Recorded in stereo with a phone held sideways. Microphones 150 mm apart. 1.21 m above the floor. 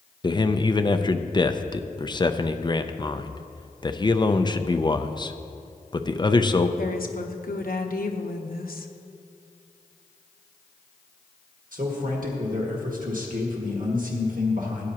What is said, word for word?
To him even after death did Persephone grant mind, that he alone should be wise. But the other soul... There is both good and evil in this. So frantic were their efforts to escape from the unseen thing behind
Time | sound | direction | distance
0.2 | a man speaking | 30° left (ahead or behind) | 0.5 m
6.8 | a woman speaking | 75° left (ahead or behind) | 0.9 m
11.7 | a man speaking | 65° right (ahead or behind) | 1.8 m